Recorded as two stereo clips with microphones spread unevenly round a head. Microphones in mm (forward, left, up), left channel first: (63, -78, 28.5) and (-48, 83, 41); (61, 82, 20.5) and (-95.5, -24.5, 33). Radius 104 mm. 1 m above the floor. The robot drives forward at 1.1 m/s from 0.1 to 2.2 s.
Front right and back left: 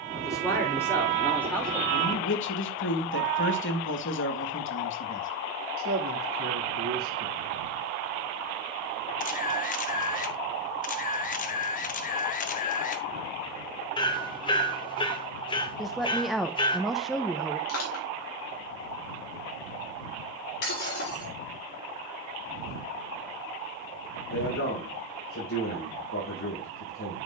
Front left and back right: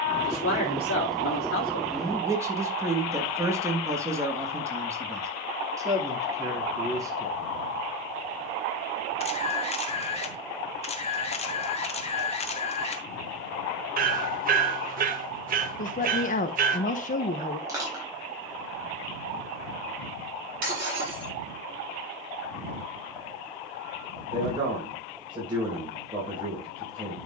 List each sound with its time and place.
0.2 s a man speaking: 15° left, 3.5 m; by 1.8 s 30° left, 1.9 m
1.9 s a man speaking: 55° right, 1.6 m; by 5.3 s 70° right, 1.4 m
5.8 s a man speaking: 140° left, 2.5 m
9.2 s a camera shutter: 20° right, 0.7 m
14.0 s hammering: 120° right, 0.8 m
15.8 s a woman speaking: 30° left, 0.7 m
17.7 s crushing: 70° right, 4 m
20.6 s breaking glass: 95° right, 6.5 m
24.3 s a man speaking: 75° right, 5.5 m